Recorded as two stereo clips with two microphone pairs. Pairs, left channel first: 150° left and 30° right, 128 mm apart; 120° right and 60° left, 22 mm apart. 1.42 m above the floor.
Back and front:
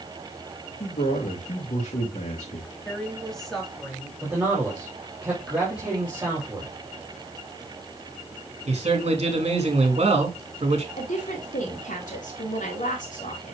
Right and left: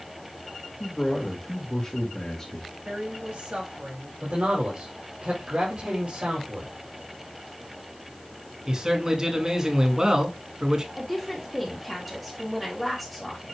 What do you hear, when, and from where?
0.8 s a man speaking: 160° left, 2.5 m
2.9 s a woman speaking: 65° left, 3 m
4.2 s a man speaking: 50° left, 3.5 m
8.7 s a man speaking: 5° left, 3 m
11.0 s a woman speaking: 150° left, 3 m